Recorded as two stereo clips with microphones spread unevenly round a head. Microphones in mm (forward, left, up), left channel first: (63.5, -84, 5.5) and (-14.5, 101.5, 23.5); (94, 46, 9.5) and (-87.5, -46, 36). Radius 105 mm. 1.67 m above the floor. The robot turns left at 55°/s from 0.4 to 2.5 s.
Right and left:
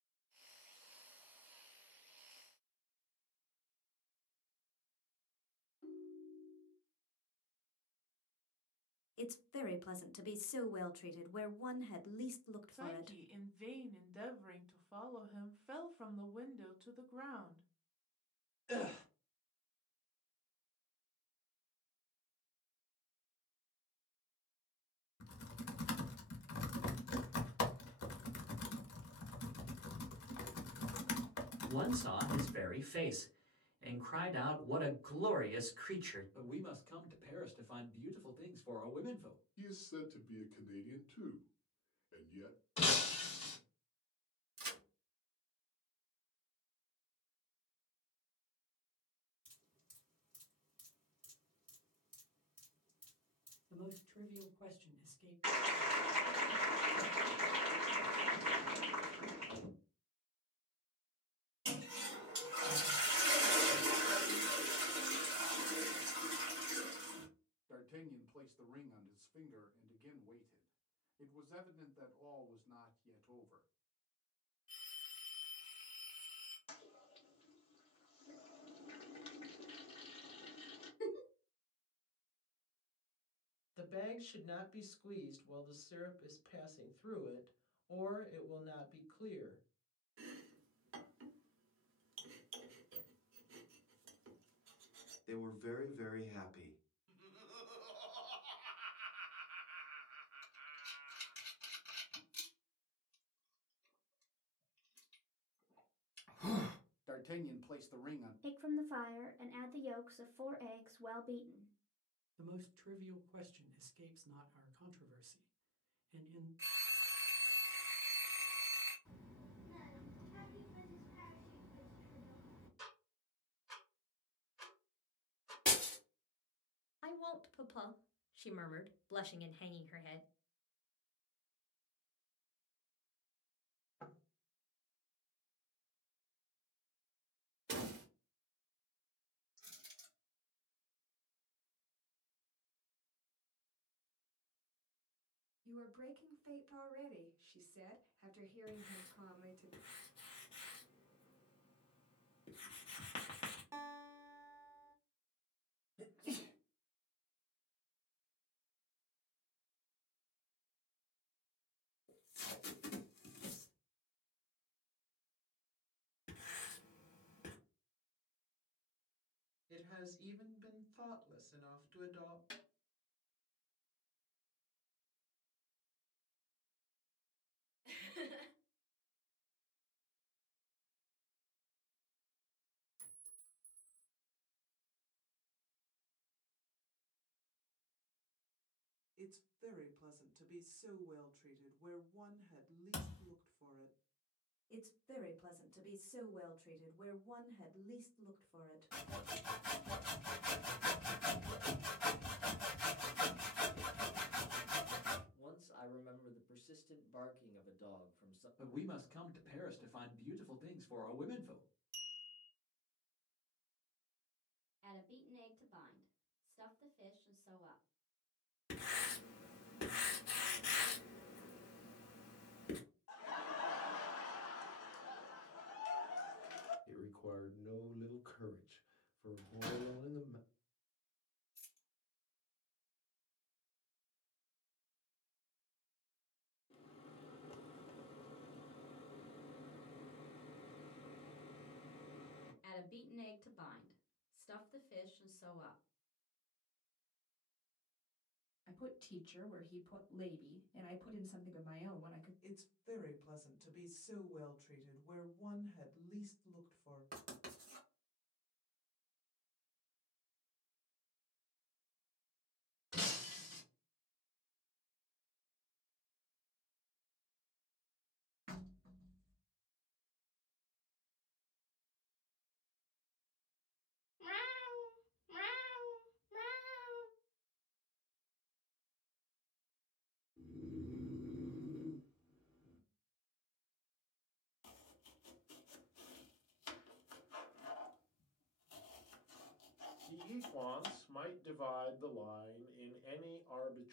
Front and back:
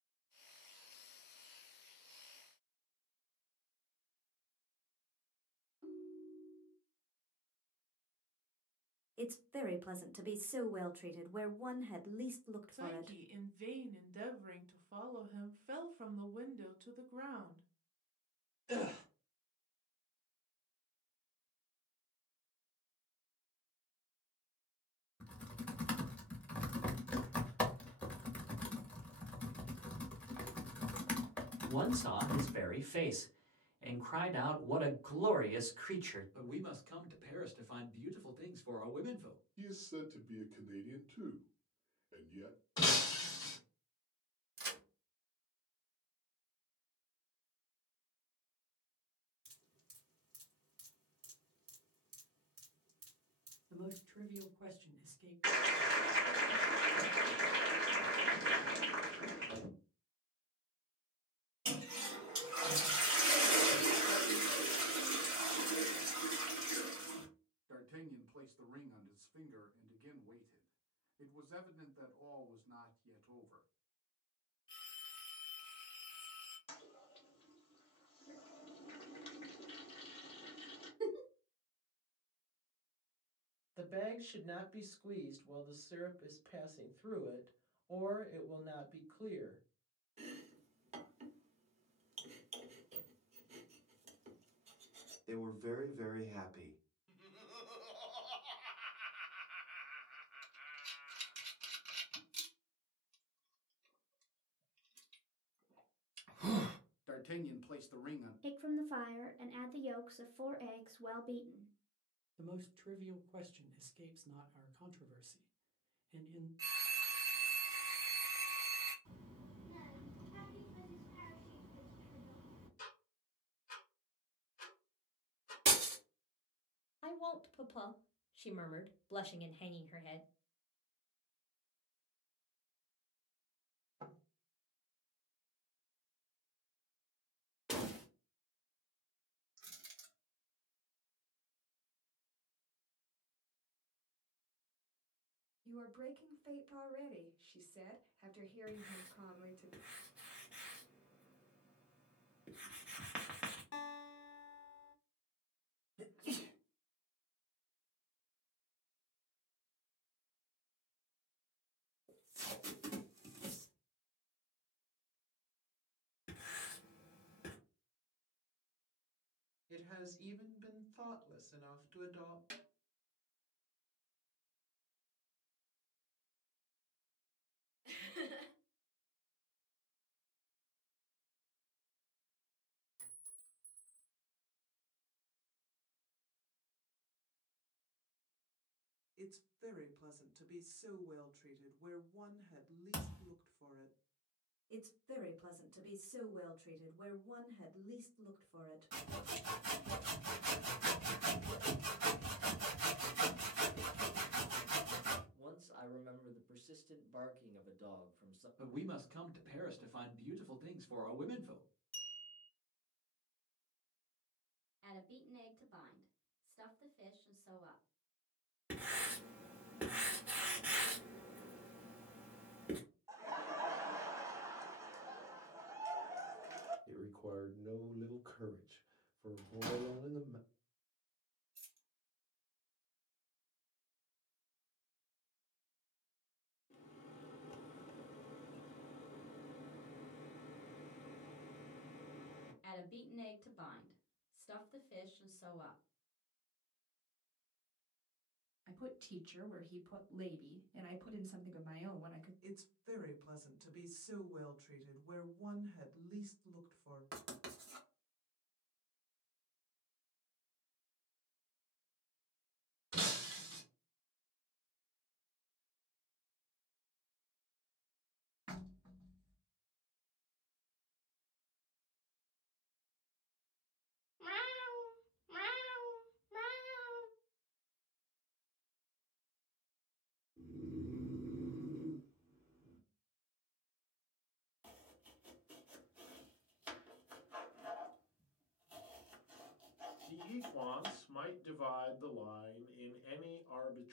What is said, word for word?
It's very pleasant to be so well treated where one had least looked for it. Psyche, in vain endeavoring to follow him, fell from the window to the ground. Ugh. One saw his very face, and cried out, "What a glorious creature!" But we must come to Paris to find beautiful things for our womenfolk. He is said to be a Canadian too, and yet... The most trivial question escaped. D'Artagnan placed the ring on his finger and again waited. It was evident that all was not yet over. The bag should not be squeezed while the syrup is passing through it, or it will not be clear. They were very, very happy. D'Artagnan placed the ring on. Take from the fire and add the yolks of four eggs well beaten. The most trivial question escapes not our controversy. And in... I won't, Papa, she murmured, blushing and hanging her head. You are breaking faith already, she said, after hearing him calmly to... It has even been thoughtless enough to adopt... It's very pleasant to be so well treated where one had least looked for it. It's very pleasant to be so well treated where one had least looked for it. Once I remember the persistent barking of a dog from some... But we must come to Paris to find beautiful things for our womenfolk. Add a beaten egg to bind. Stuff the fish and sew up. It required no little courage for a boy out in the mountains. Add a beaten egg to bind. Stuff the fish and sew up. I put teacher where he put lady, and I put in something of my own when I could... It's very pleasant to be so well treated where one had least looked for... The equants might divide the line in any arbitrary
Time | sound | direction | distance
5.8 | a ringtone | 115° right | 0.6 m
9.2 | a woman speaking | 70° right | 0.6 m
12.7 | a woman speaking | 170° right | 0.6 m
18.7 | a gasp | 145° right | 1.6 m
25.2 | typing on a keyboard | 55° right | 0.7 m
31.7 | a man speaking | 155° left | 1.6 m
36.3 | a man speaking | 150° right | 1.3 m
39.6 | a man speaking | 95° right | 0.8 m
42.8 | breaking glass | 40° right | 1.0 m
44.6 | a crack | 160° left | 1.5 m
49.5 | dripping | 170° right | 2 m
53.7 | a man speaking | 170° left | 1.4 m
55.4 | a clap | 175° left | 1.6 m
61.6 | a toilet flushing | 160° left | 1.8 m
67.7 | a man speaking | 170° right | 1.1 m
74.7 | a phone ringing | 25° right | 0.7 m
76.7 | a toilet flushing | 25° right | 0.9 m
81.0 | a giggle | 100° right | 0.6 m
83.8 | a woman speaking | 75° right | 1.1 m
90.2 | chopping | 145° left | 0.5 m
95.3 | a man speaking | 90° right | 0.9 m
97.1 | laughter | 120° left | 0.8 m
100.4 | breathing | 150° right | 2.0 m
107.1 | a man speaking | 5° left | 0.7 m
108.4 | a woman speaking | 175° left | 0.7 m
112.4 | a man speaking | 145° left | 0.7 m
116.6 | a phone ringing | 165° left | 0.7 m
119.0 | a child speaking | 150° right | 2 m
122.8 | ticking | 35° left | 1.1 m
125.7 | breaking glass | 155° right | 1.5 m
127.0 | a woman speaking | 35° right | 0.6 m
134.0 | knocking | 155° right | 0.5 m
137.7 | a door slam | 125° left | 0.7 m
139.6 | crushing | 175° right | 1.4 m
145.7 | a woman speaking | 140° left | 1.0 m
148.7 | writing | 100° right | 0.7 m
153.7 | a guitar | 40° left | 0.6 m
156.0 | a sneeze | 160° right | 1.2 m
162.1 | tape being pulled | 95° right | 0.9 m
166.3 | writing | 20° right | 0.8 m
169.7 | a woman speaking | 155° left | 1.6 m
172.5 | a snare drum | 135° right | 1.1 m
177.8 | laughter | 165° left | 1.3 m
183.0 | a clink | 165° left | 1.7 m
189.2 | a woman speaking | 165° left | 1.0 m
192.9 | a thud | 45° right | 1.0 m
194.7 | a woman speaking | 145° right | 1.0 m
198.9 | sawing | 155° right | 1.8 m
205.3 | a man speaking | 120° right | 0.7 m
208.6 | a man speaking | 170° right | 1.2 m
211.9 | a clink | 120° left | 1.0 m
214.8 | a woman speaking | 175° left | 0.9 m
218.7 | writing | 70° right | 0.7 m
223.1 | laughter | 75° right | 0.6 m
226.9 | a man speaking | 80° right | 0.9 m
229.4 | a door slam | 155° left | 1.9 m
231.6 | a dropped coin | 150° right | 1.9 m
236.7 | a microwave | 20° right | 0.5 m
242.6 | a woman speaking | 30° right | 0.6 m
248.7 | a woman speaking | 140° right | 1.5 m
252.4 | a woman speaking | 130° right | 1.2 m
257.1 | writing | 170° left | 1.0 m
262.9 | breaking glass | 165° right | 1.8 m
268.5 | knocking | 145° left | 1.5 m
274.2 | a cat meowing | 70° right | 0.9 m
280.4 | snoring | 175° left | 1.4 m
284.6 | chopping | 70° right | 0.6 m
290.1 | a man speaking | 15° left | 0.6 m